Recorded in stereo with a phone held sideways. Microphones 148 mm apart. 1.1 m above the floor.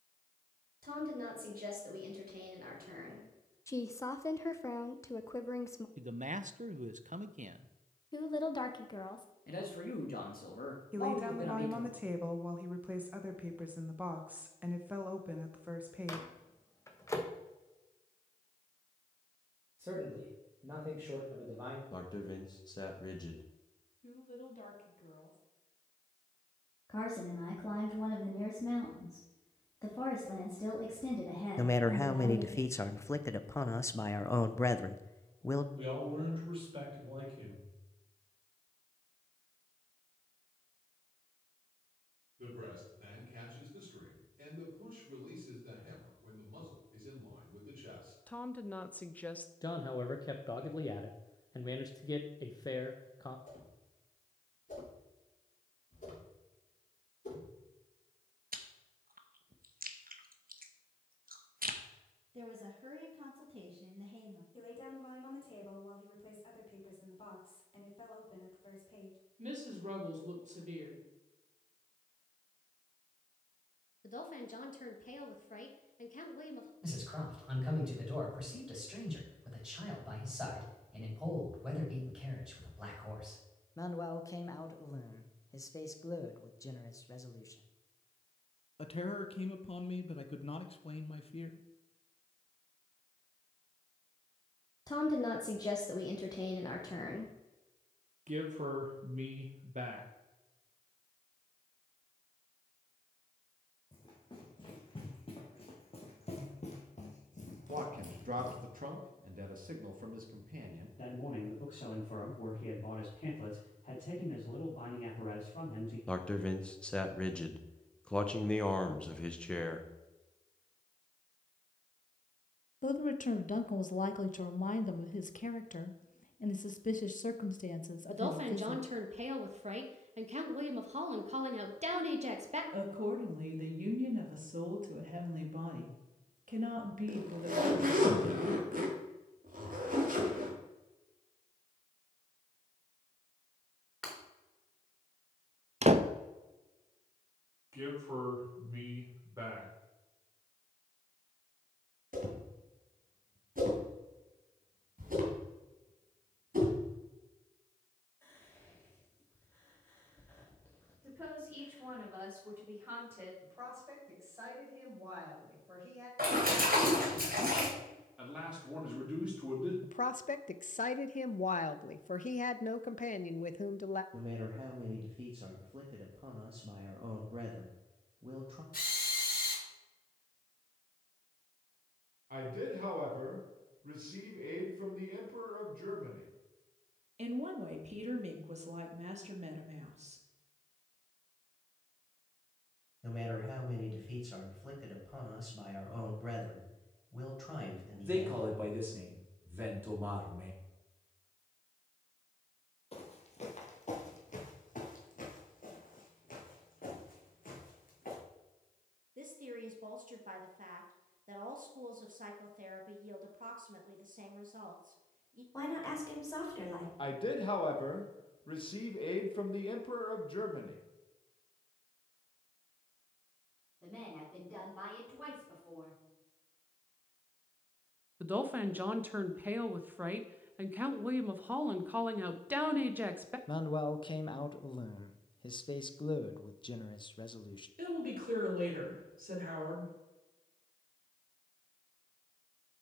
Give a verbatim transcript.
Tone did not suggest that we entertain in our turn. She softened her frown to a quivering smile. To the master who has come again. Two little darky girls. And as for you, John Silver, he laid down the volume on the table while he replaced other papers in the box, and it fell open at the first page. Certainly, nothing short of a divine... Doctor Vince sat rigid. Two little darky girls. Carson and I climbed one of the nearest mountains. The forest land still extended ahead. No matter how many defeats are inflicted upon us by our own brethren, we'll... We all learn to respect and like him. The breast then catches the string, and the push releases the hammer when the muzzle is in line with the chest. Tom did not suggest... John, however, kept doggedly at it, and managed to get a fair... comp There was a hurried consultation in the haymow. He laid down the volume on the table while he replaced other papers in the box, and it fell open at the first page. Missus Ruggles looked severe. The Dauphin John turned pale with fright, and Count William of... Missus Croft, on coming to the door, perceived a stranger with a child by his side in an old, weather-beaten carriage with a black horse. Manuel came out alone. His face glowed with generous resolution. A terror came upon me, but I could not explain my fear. Tom did not suggest that we entertain in our turn. Give her me back. Watkins dropped the trunk, and at a signal from his companion... That morning, the bookselling firm where he had bought his pamphlets had taken his little binding apparatus from him to... Doctor Vince sat rigid, clutching the arms of his chair. Though the return of Duncan was likely to remind them of his character and the suspicious circumstances of Adolphe and John turned pale with fright, and Count William of Holland calling out, "Down, Ajax, back!" Accordingly, the union of a soul to a heavenly body cannot be political. Give her me back. Suppose each one of us were to be haunted. The prospect excited him wildly, for he had... At last one is reduced to a... The prospect excited him wildly, for he had no companion with whom to laugh. No matter how many defeats are inflicted upon us by our own brethren, we'll try... I did, however, receive aid from the Emperor of Germany. In one way, Peter Mink was like Master Meadow-Mouse. No matter how many defeats are inflicted upon us by our own brethren, we'll triumph in the They end. Call it by this name, Ventomarme. This theory is bolstered by the fact that all schools of psychotherapy yield approximately the same results. Why not ask him softer like? I did, however, receive aid from the Emperor of Germany. The men have been done by it twice before. The Dauphin John turned pale with fright, and Count William of Holland calling out, "Down, Ajax, back!" Manuel came out alone. His face glowed with generous resolution. It will be clearer later, said Howard.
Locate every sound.
0.8 s a woman speaking: 85° right, 3.5 m
3.7 s a woman speaking: 20° left (ahead or behind), 0.7 m
6.0 s a man speaking: 55° right (ahead or behind), 0.5 m
8.1 s a woman speaking: 30° left (ahead or behind), 1.1 m
9.5 s a man speaking: 85° left, 1.4 m
10.9 s a woman speaking: 10° right (ahead or behind), 1.0 m
16.1 s a microwave: 20° left (ahead or behind), 1.2 m
19.8 s a man speaking: 15° right (ahead or behind), 2 m
21.9 s a man speaking: 30° left (ahead or behind), 1.0 m
24.0 s a woman speaking: 55° left (ahead or behind), 2.5 m
26.9 s a woman speaking: 20° left (ahead or behind), 2 m
31.6 s a man speaking: 20° left (ahead or behind), 0.5 m
35.8 s a man speaking: 40° right (ahead or behind), 4 m
42.4 s a man speaking: 80° right, 4 m
48.3 s a woman speaking: 10° left (ahead or behind), 0.7 m
49.6 s a man speaking: 25° left (ahead or behind), 0.7 m
53.5 s a whoosh: 60° left (ahead or behind), 3.5 m
58.5 s chewing: 75° right (ahead or behind), 0.9 m
62.3 s a woman speaking: 40° right (ahead or behind), 1.7 m
64.5 s a woman speaking: 35° left (ahead or behind), 3.5 m
69.4 s a woman speaking: 55° right (ahead or behind), 2.5 m
74.0 s a woman speaking: 60° left (ahead or behind), 1.6 m
76.8 s a man speaking: 10° right (ahead or behind), 5 m
83.8 s a man speaking: 20° left (ahead or behind), 1.1 m
88.8 s a man speaking: 40° left (ahead or behind), 0.7 m
94.9 s a woman speaking: 25° left (ahead or behind), 1.0 m
98.3 s a man speaking: 55° right (ahead or behind), 1.0 m
103.9 s running footsteps: 30° left (ahead or behind), 4 m; by 108.7 s 55° left (ahead or behind), 2 m
107.7 s a man speaking: 70° right (ahead or behind), 1.4 m
111.0 s a man speaking: 55° left (ahead or behind), 2 m
116.1 s a man speaking: 5° left (ahead or behind), 0.9 m
122.8 s a woman speaking: 60° left (ahead or behind), 0.8 m
128.1 s a woman speaking: 50° right (ahead or behind), 1.3 m
132.7 s a woman speaking: 65° right (ahead or behind), 1.9 m
137.1 s a zipper: 70° right (ahead or behind), 1.8 m
144.0 s breaking glass: centre (ahead or behind), 3.5 m
145.8 s a door slam: 50° right (ahead or behind), 0.6 m
147.7 s a man speaking: 20° right (ahead or behind), 4.5 m
152.1 s a whoosh: 70° right (ahead or behind), 2.5 m
158.2 s whispering: 15° left (ahead or behind), 3 m
161.0 s a woman speaking: 15° right (ahead or behind), 3.5 m
163.4 s a woman speaking: 20° right (ahead or behind), 5 m
166.2 s a splash: 85° right, 3 m
168.2 s a man speaking: 5° right (ahead or behind), 2.0 m
169.8 s a woman speaking: 60° left (ahead or behind), 0.6 m
174.1 s a man speaking: 40° right (ahead or behind), 1.3 m
178.7 s a drill: 75° left (ahead or behind), 4.5 m
182.3 s a man speaking: 80° right, 4.5 m
187.2 s a woman speaking: 50° right (ahead or behind), 1.5 m
193.0 s a man speaking: centre (ahead or behind), 5 m
198.0 s a man speaking: 15° right (ahead or behind), 3 m
202.9 s footsteps: 45° left (ahead or behind), 1.7 m; by 208.2 s 70° left (ahead or behind), 3.5 m
209.2 s a woman speaking: 65° right (ahead or behind), 1.7 m
215.5 s a woman speaking: 20° left (ahead or behind), 3.5 m
217.0 s a man speaking: 35° left (ahead or behind), 1.4 m
223.8 s a woman speaking: 10° right (ahead or behind), 4 m
228.2 s a woman speaking: 10° right (ahead or behind), 0.8 m
233.5 s a man speaking: 35° left (ahead or behind), 0.7 m
237.8 s a woman speaking: 75° right (ahead or behind), 3 m